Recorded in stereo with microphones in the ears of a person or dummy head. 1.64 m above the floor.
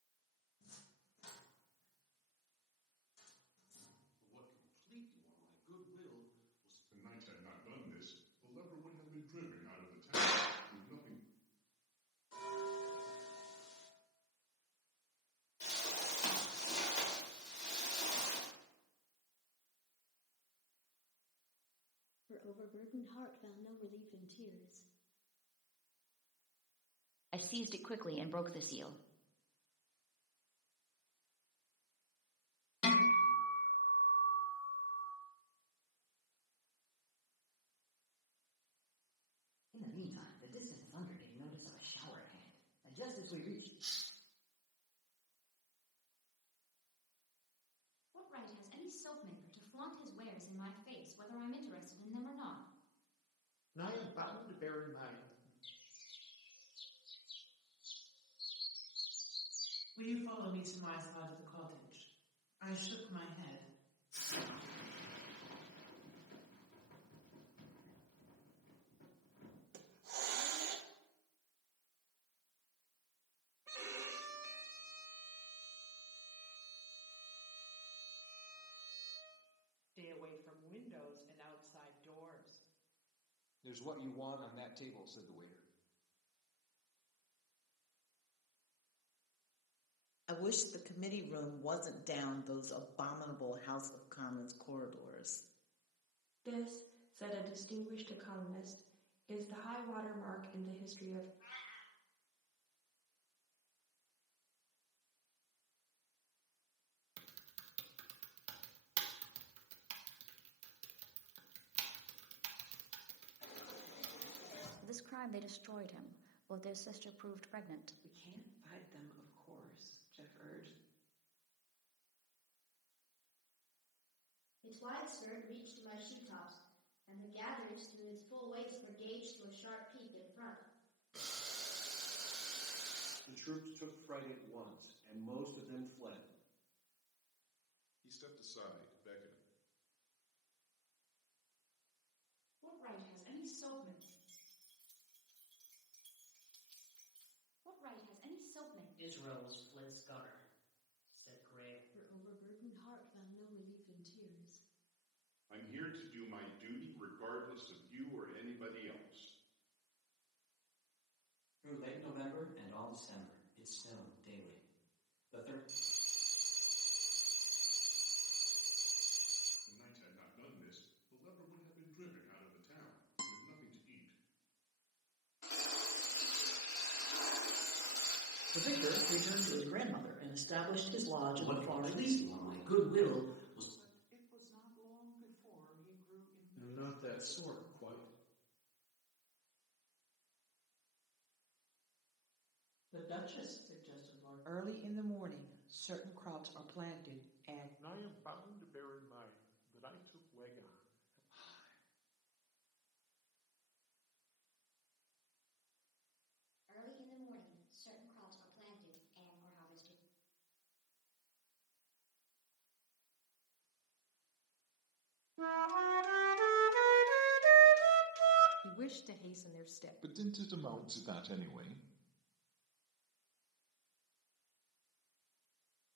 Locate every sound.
0.6 s a cupboard door: 65° left (ahead or behind), 2.0 m
4.2 s a man speaking: 50° left (ahead or behind), 4 m
6.9 s a man speaking: 25° right (ahead or behind), 3 m
10.1 s a gunshot: 65° left (ahead or behind), 2.5 m
12.3 s a bell: 85° left, 2 m
15.6 s a whoosh: 40° left (ahead or behind), 3 m
22.3 s a woman speaking: 45° left (ahead or behind), 0.5 m
27.3 s a woman speaking: 10° left (ahead or behind), 0.6 m
32.8 s a guitar: 35° left (ahead or behind), 1.8 m
39.7 s a man speaking: 35° left (ahead or behind), 1.3 m
43.8 s a hiss: centre (ahead or behind), 2.5 m
48.1 s a woman speaking: 85° left, 1.6 m
53.8 s a man speaking: 55° left (ahead or behind), 1.0 m
55.6 s a bird: 35° left (ahead or behind), 0.6 m
60.0 s a woman speaking: 65° left (ahead or behind), 3.5 m
64.1 s an explosion: 75° left (ahead or behind), 3.5 m
69.7 s a hiss: 50° right (ahead or behind), 0.8 m
73.7 s a violin: 10° right (ahead or behind), 0.9 m
80.0 s a woman speaking: 5° left (ahead or behind), 1.7 m
83.6 s a man speaking: 20° left (ahead or behind), 0.9 m
90.3 s a woman speaking: 55° left (ahead or behind), 0.6 m
96.5 s a woman speaking: 5° left (ahead or behind), 1.5 m
101.4 s a cat meowing: 55° left (ahead or behind), 2 m
107.2 s typing on a keyboard: 40° right (ahead or behind), 1.0 m
113.4 s frying: 35° left (ahead or behind), 1.2 m
114.8 s a woman speaking: 50° right (ahead or behind), 0.5 m
118.0 s a woman speaking: 15° right (ahead or behind), 3.5 m
124.6 s a woman speaking: 75° left (ahead or behind), 2.5 m
131.1 s boiling: centre (ahead or behind), 3 m
133.3 s a man speaking: 15° right (ahead or behind), 3 m
138.0 s a man speaking: 60° left (ahead or behind), 1.1 m
142.6 s a woman speaking: 85° left, 3.5 m
144.0 s keys jangling: centre (ahead or behind), 3.5 m
147.7 s a woman speaking: 25° right (ahead or behind), 1.4 m
149.0 s a man speaking: 35° left (ahead or behind), 4.5 m
151.9 s a woman speaking: 80° left, 1.5 m
155.5 s a man speaking: 25° right (ahead or behind), 1.4 m
161.6 s a man speaking: 55° left (ahead or behind), 3 m
165.7 s a bell: 35° right (ahead or behind), 3 m
169.7 s a man speaking: 65° left (ahead or behind), 1.8 m
173.2 s a guitar: 30° left (ahead or behind), 0.6 m
175.4 s hammering: 40° left (ahead or behind), 4 m
178.5 s a man speaking: 40° right (ahead or behind), 1.3 m
181.3 s a man speaking: 80° left, 4.5 m
183.8 s a woman speaking: 10° left (ahead or behind), 4.5 m
186.6 s a man speaking: 65° left (ahead or behind), 0.9 m
192.9 s a woman speaking: 60° left (ahead or behind), 2.0 m
194.4 s a woman speaking: 20° right (ahead or behind), 1.0 m
197.8 s a man speaking: 15° left (ahead or behind), 0.9 m
201.3 s whispering: 60° left (ahead or behind), 1.0 m
206.7 s a woman speaking: 40° left (ahead or behind), 3 m
208.9 s a ringtone: 70° left (ahead or behind), 3 m
215.4 s a flute: 85° right, 0.7 m
218.6 s a woman speaking: 65° left (ahead or behind), 0.6 m
220.0 s a man speaking: 20° right (ahead or behind), 0.6 m